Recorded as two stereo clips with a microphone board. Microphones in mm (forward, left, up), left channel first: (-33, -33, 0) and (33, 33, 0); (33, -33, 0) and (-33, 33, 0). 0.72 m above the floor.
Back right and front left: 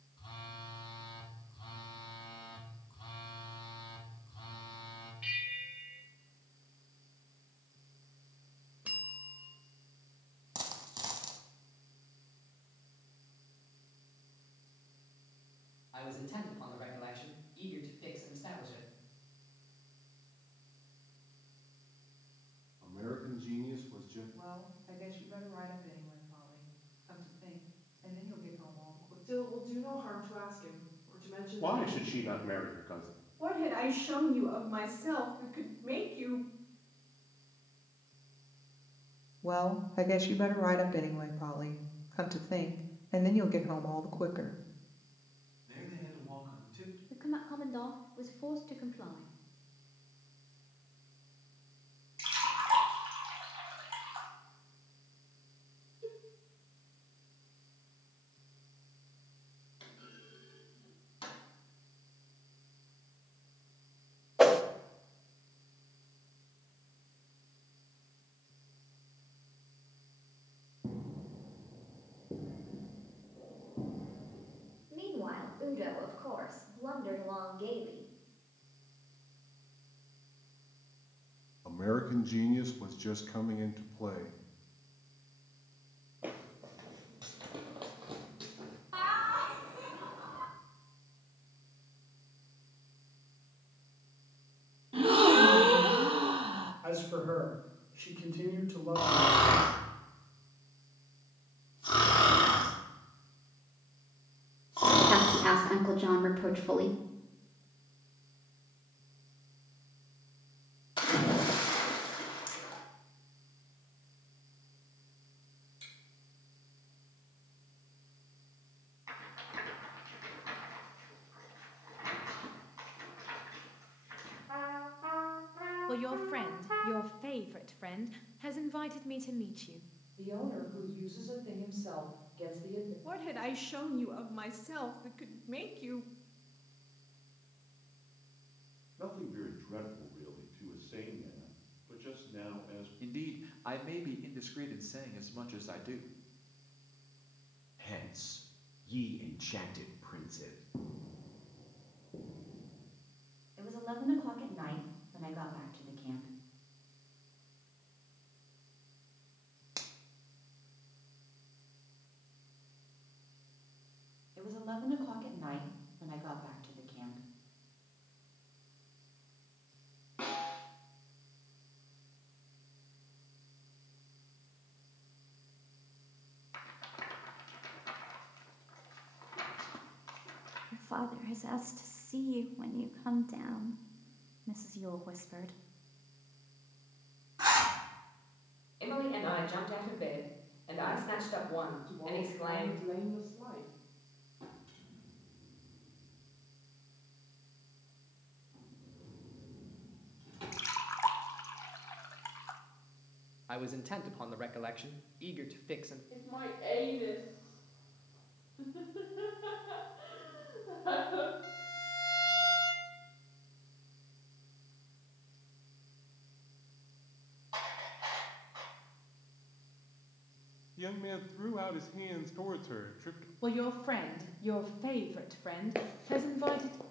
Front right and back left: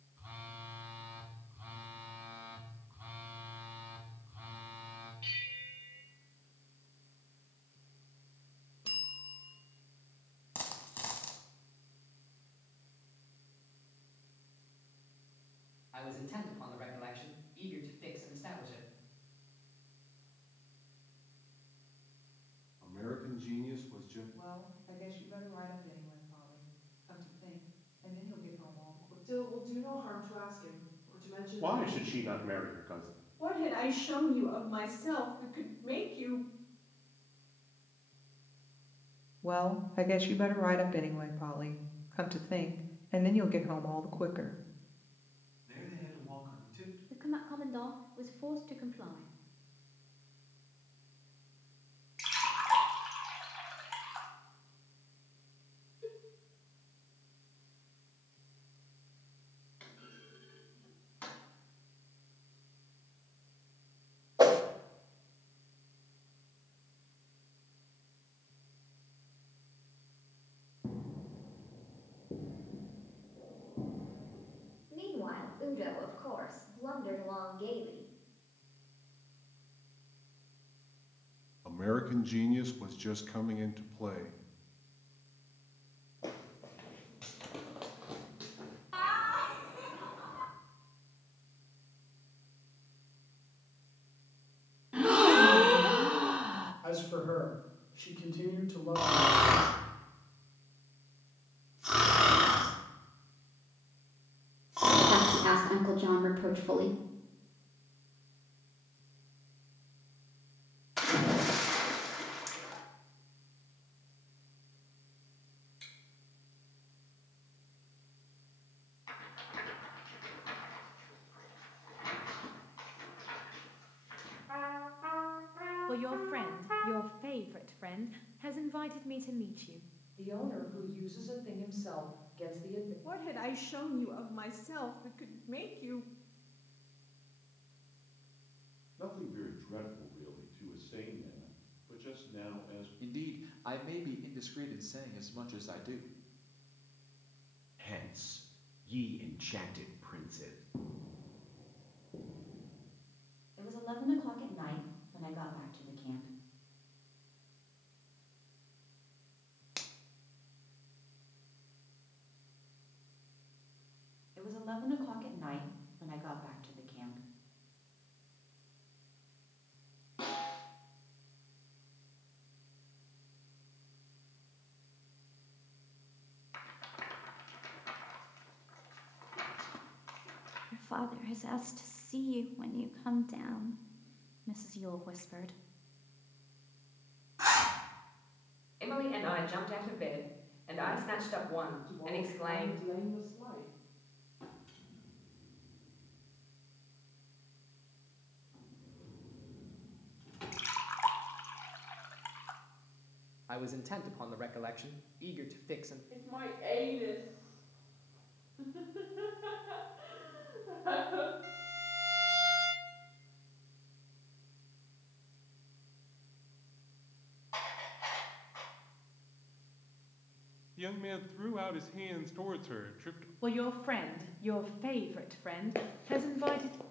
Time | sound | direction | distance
0.2 | a phone buzzing | 160° right | 1.2 m
5.2 | a bell | 125° left | 1.4 m
8.8 | a bell | 30° right | 1.0 m
10.6 | a dropped coin | 20° left | 0.9 m
15.9 | a man speaking | 115° right | 4.5 m
22.8 | a man speaking | 35° left | 4 m
24.3 | a woman speaking | 15° right | 4.5 m
29.2 | a woman speaking | 75° right | 2.5 m
31.6 | a man speaking | 165° right | 1.0 m
33.4 | a woman speaking | 15° right | 3.5 m
39.4 | a woman speaking | 105° right | 0.7 m
45.7 | a man speaking | 80° left | 4 m
47.1 | a woman speaking | 175° right | 1.3 m
52.2 | a splash | 45° left | 1.9 m
56.0 | a cowbell | 40° left | 4.5 m
59.8 | a clunk | 120° right | 2.5 m
64.4 | a whoosh | 130° left | 0.7 m
70.8 | footsteps | 25° left | 1.9 m
74.9 | a woman speaking | 5° right | 2.5 m
81.7 | a man speaking | 135° right | 0.7 m
86.2 | footsteps | 20° right | 1.0 m
88.9 | laughter | 45° left | 1.7 m
94.9 | a gasp | 60° left | 0.6 m
96.8 | a man speaking | 10° right | 3 m
99.0 | snoring | 145° right | 1.9 m
105.1 | a woman speaking | 125° left | 1.4 m
111.0 | a splash | 135° right | 1.6 m
115.8 | chewing | 40° left | 3 m
119.1 | a rattle | 5° right | 3.5 m
124.5 | a trumpet | 75° left | 1.8 m
125.9 | a woman speaking | 145° left | 0.5 m
130.2 | a woman speaking | 35° left | 3.5 m
133.0 | a woman speaking | 40° right | 0.9 m
139.0 | a man speaking | 15° right | 2.5 m
143.0 | a man speaking | 105° left | 1.0 m
147.8 | a woman speaking | 165° right | 0.8 m
150.7 | footsteps | 100° right | 1.1 m
153.6 | a woman speaking | 20° right | 3.5 m
159.8 | a finger snap | 50° left | 0.6 m
164.4 | a woman speaking | 65° left | 2 m
170.2 | a snare drum | 60° right | 2.5 m
176.5 | a rattle | 95° right | 1.0 m
180.7 | a woman speaking | 25° left | 0.7 m
187.4 | a zipper | 85° left | 3 m
188.8 | a woman speaking | 120° right | 2.5 m
191.9 | a woman speaking | 40° right | 2 m
194.4 | a drawer | 35° left | 4.5 m
200.5 | a splash | 95° right | 0.7 m
203.5 | a man speaking | 110° left | 0.7 m
206.1 | laughter | 165° right | 1.6 m
211.4 | a violin | 175° right | 0.7 m
217.5 | dishes clattering | 10° left | 4 m
220.8 | a man speaking | 145° right | 0.7 m
223.4 | a woman speaking | 115° right | 0.9 m
225.8 | running footsteps | 15° right | 0.7 m